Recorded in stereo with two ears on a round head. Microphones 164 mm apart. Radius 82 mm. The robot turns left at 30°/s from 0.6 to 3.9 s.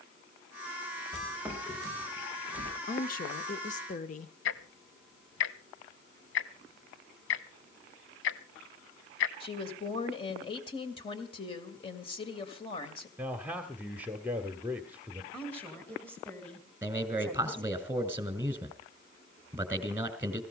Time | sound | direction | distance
1.1 | footsteps | 15° right (ahead or behind) | 7.5 m
2.9 | a woman speaking | 90° left | 1.0 m
4.5 | ticking | 70° left (ahead or behind) | 0.8 m
9.4 | a woman speaking | 30° left (ahead or behind) | 2.0 m
13.2 | a man speaking | 10° right (ahead or behind) | 1.4 m
15.3 | a woman speaking | 10° left (ahead or behind) | 3.5 m
16.8 | a man speaking | 10° right (ahead or behind) | 2.5 m